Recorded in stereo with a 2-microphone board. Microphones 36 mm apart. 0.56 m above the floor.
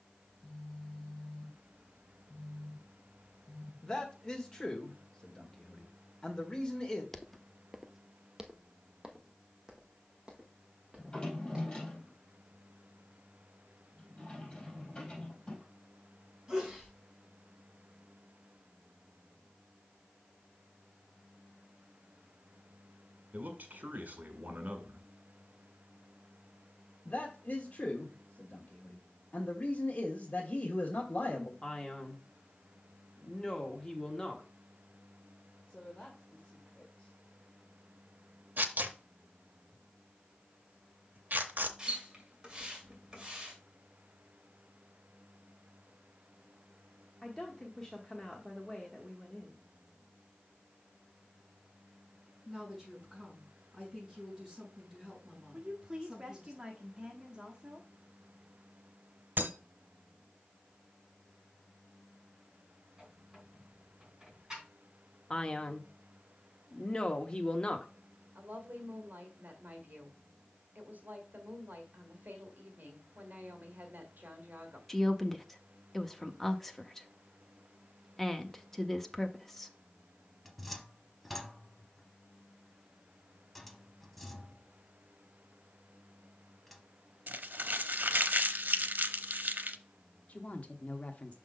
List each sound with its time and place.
0.2 s a phone buzzing: 30° left (ahead or behind), 4 m
3.8 s a man speaking: 25° left (ahead or behind), 1.9 m
7.1 s footsteps: 10° left (ahead or behind), 0.6 m; by 11.8 s 20° right (ahead or behind), 3 m
11.0 s a drawer: 30° left (ahead or behind), 4 m
16.5 s a sneeze: 5° right (ahead or behind), 5 m
23.3 s a man speaking: 65° right (ahead or behind), 1.6 m
27.1 s a man speaking: 45° left (ahead or behind), 1.4 m
31.6 s a man speaking: 25° left (ahead or behind), 1.6 m
35.7 s a woman speaking: 25° left (ahead or behind), 2 m
38.6 s tearing paper: 65° right (ahead or behind), 0.8 m
41.8 s a splash: 20° right (ahead or behind), 2.5 m
47.2 s a woman speaking: 15° left (ahead or behind), 1.0 m
52.5 s a woman speaking: 5° right (ahead or behind), 5 m
55.5 s a woman speaking: 25° right (ahead or behind), 1.1 m
59.4 s breaking glass: 85° right, 1.7 m
63.0 s a squeak: 15° right (ahead or behind), 3.5 m
65.3 s a man speaking: 30° left (ahead or behind), 0.8 m
68.3 s a woman speaking: 65° right (ahead or behind), 1.6 m
74.9 s a woman speaking: 10° left (ahead or behind), 0.7 m
80.5 s a cupboard door: 5° left (ahead or behind), 0.9 m
87.3 s crumpling: 70° right (ahead or behind), 0.6 m
90.3 s a woman speaking: 45° left (ahead or behind), 0.8 m